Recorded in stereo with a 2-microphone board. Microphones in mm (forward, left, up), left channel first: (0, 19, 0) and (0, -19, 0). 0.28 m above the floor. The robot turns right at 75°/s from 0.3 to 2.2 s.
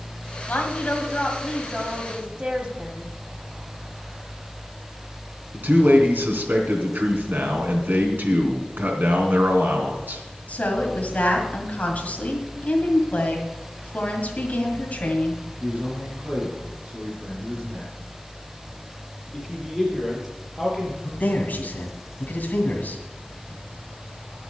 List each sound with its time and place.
0.5 s a woman speaking: 100° left, 1.9 m; by 3.1 s 130° right, 1.9 m
5.5 s a man speaking: 60° right (ahead or behind), 3 m
10.5 s a woman speaking: 45° left (ahead or behind), 2.0 m
15.6 s a man speaking: 35° right (ahead or behind), 5 m
19.3 s a man speaking: 5° right (ahead or behind), 4.5 m
21.1 s a man speaking: 55° left (ahead or behind), 2 m